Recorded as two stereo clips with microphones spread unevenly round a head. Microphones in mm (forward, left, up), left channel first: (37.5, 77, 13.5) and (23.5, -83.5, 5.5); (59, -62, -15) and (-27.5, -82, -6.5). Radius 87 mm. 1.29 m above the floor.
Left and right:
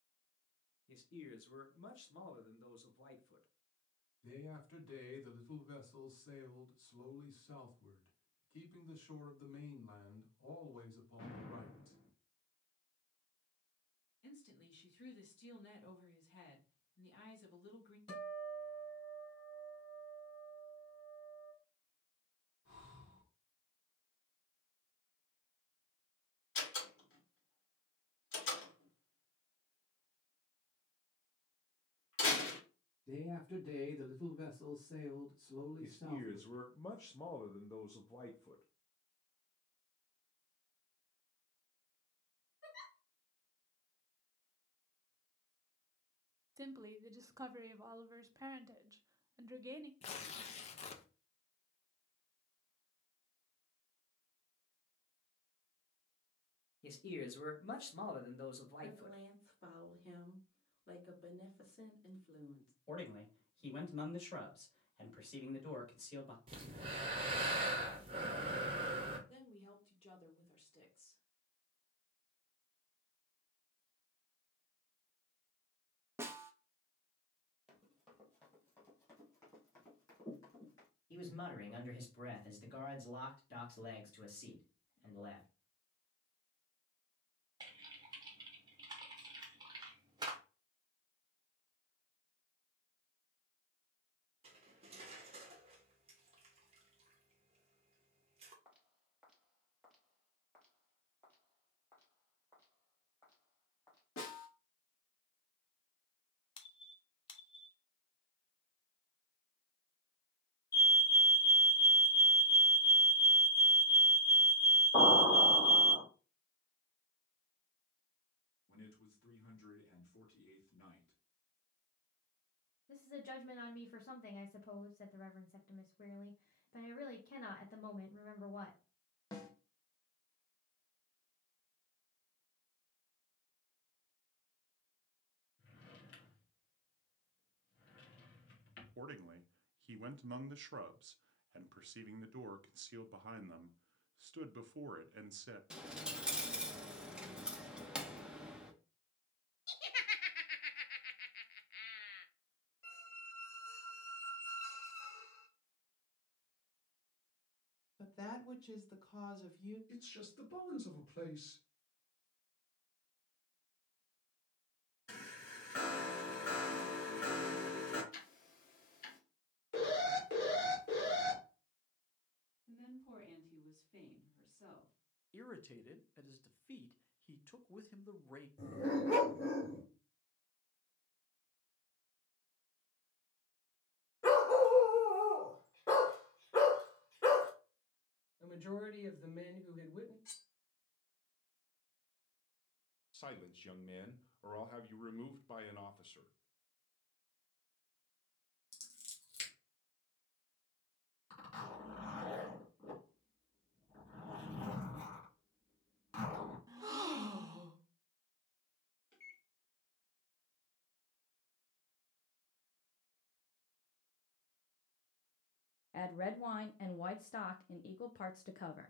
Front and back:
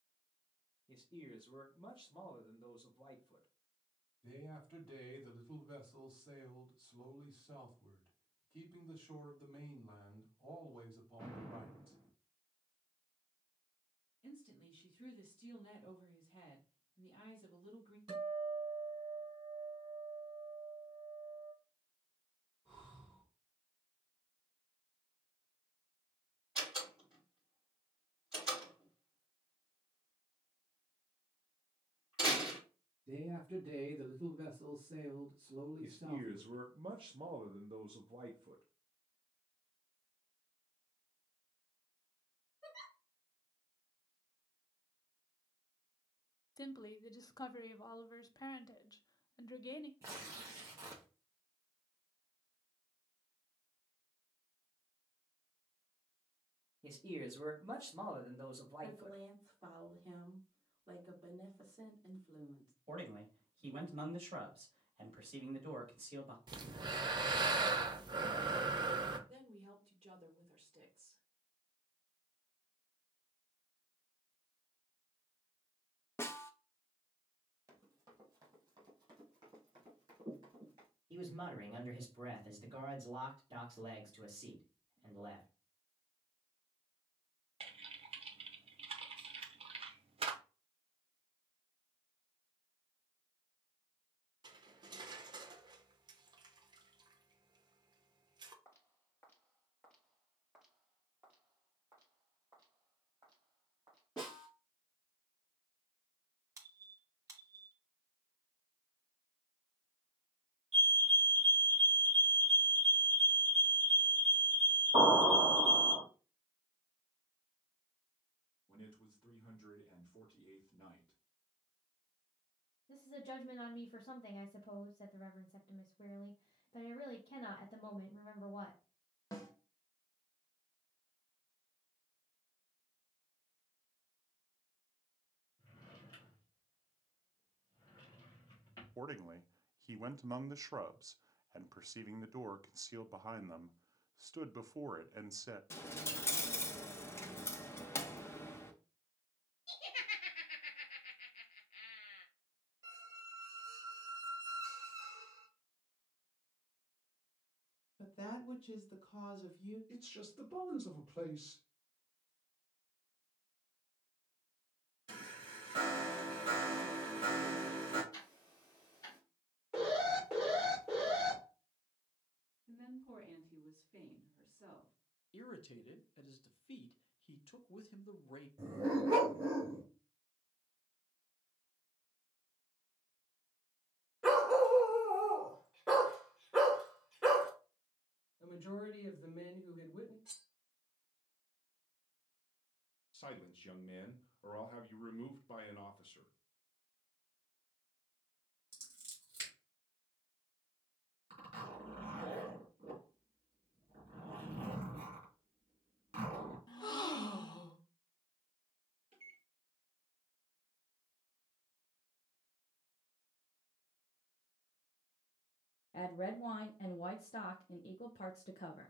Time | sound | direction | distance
0.9 | a man speaking | 80° left | 1.3 m
4.2 | a man speaking | 95° left | 3 m
11.2 | an explosion | 100° left | 1.7 m
14.2 | a woman speaking | 70° left | 1.9 m
18.1 | a guitar | 150° left | 2.5 m
22.6 | breathing | 80° left | 2.5 m
26.6 | a door slam | 110° left | 3.5 m
33.1 | a man speaking | 155° left | 2 m
35.8 | a man speaking | 155° left | 0.6 m
42.6 | a giggle | 100° left | 3.5 m
46.6 | a woman speaking | 25° right | 0.7 m
50.0 | tearing paper | 130° left | 0.6 m
56.8 | a man speaking | 125° left | 1.3 m
58.8 | a woman speaking | 125° left | 3 m
62.9 | a man speaking | 145° left | 2.5 m
66.5 | breathing | 155° right | 0.8 m
69.3 | a woman speaking | 145° left | 1.5 m
76.2 | a snare drum | 30° right | 0.6 m
77.7 | running footsteps | 175° left | 1.5 m
81.1 | a man speaking | 125° left | 2.5 m
87.6 | typing on a keyboard | 165° right | 0.7 m
94.4 | cutlery clinking | 150° right | 0.8 m
98.7 | footsteps | 15° right | 1.4 m
104.2 | a snare drum | 100° left | 2.5 m
106.6 | a squeak | 140° left | 0.6 m
110.7 | a fire alarm | 155° left | 2.5 m
114.9 | an explosion | 140° left | 3 m
118.7 | a man speaking | 95° left | 2.5 m
122.9 | a woman speaking | 50° left | 1.0 m
129.3 | a snare drum | 45° left | 1.1 m
135.6 | a drawer | 85° left | 1.6 m
139.0 | a man speaking | 110° right | 0.5 m
145.7 | a dropped coin | 10° right | 0.7 m
149.7 | laughter | 55° left | 0.7 m
152.8 | a squeak | 155° left | 0.5 m
158.0 | a woman speaking | 20° left | 1.6 m
159.9 | a man speaking | 105° left | 3 m
165.1 | a chime | 160° left | 2.5 m
168.1 | ticking | 70° left | 1.2 m
169.7 | an alarm | 105° left | 2 m
172.7 | a woman speaking | 145° left | 3 m
175.3 | a man speaking | 5° left | 0.7 m
178.6 | a dog barking | 140° left | 2 m
184.2 | a dog barking | 120° left | 1.0 m
188.4 | a woman speaking | 30° left | 2 m
190.2 | cutlery clinking | 105° left | 4 m
193.1 | a man speaking | 25° left | 0.9 m
198.7 | scissors | 135° left | 1.8 m
201.3 | a zipper | 150° left | 3 m
206.7 | a gasp | 25° right | 0.7 m
209.1 | a microwave | 160° left | 1.9 m
215.9 | a woman speaking | 40° left | 0.5 m